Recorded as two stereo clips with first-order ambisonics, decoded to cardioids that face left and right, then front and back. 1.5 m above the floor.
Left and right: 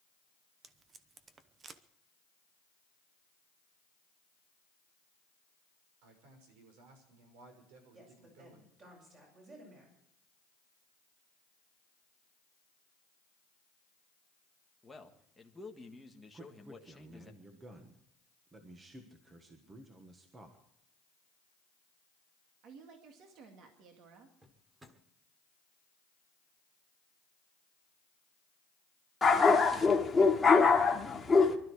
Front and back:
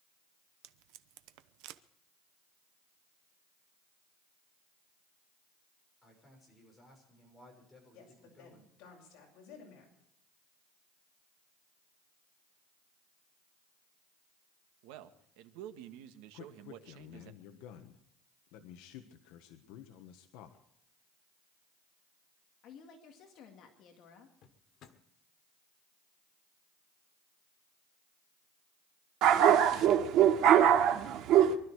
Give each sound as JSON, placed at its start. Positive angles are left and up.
{"t": 0.6, "sound": "tape being pulled", "azimuth_deg": -155, "distance_m": 0.8}
{"t": 6.0, "sound": "a man speaking", "azimuth_deg": -85, "distance_m": 6.0}
{"t": 7.9, "sound": "a woman speaking", "azimuth_deg": -35, "distance_m": 8.0}
{"t": 14.8, "sound": "a man speaking", "azimuth_deg": 175, "distance_m": 1.6}
{"t": 16.3, "sound": "a man speaking", "azimuth_deg": -20, "distance_m": 1.4}
{"t": 22.6, "sound": "a woman speaking", "azimuth_deg": -45, "distance_m": 2.0}
{"t": 24.4, "sound": "a drawer", "azimuth_deg": -20, "distance_m": 1.4}
{"t": 29.2, "sound": "a dog barking", "azimuth_deg": 170, "distance_m": 1.4}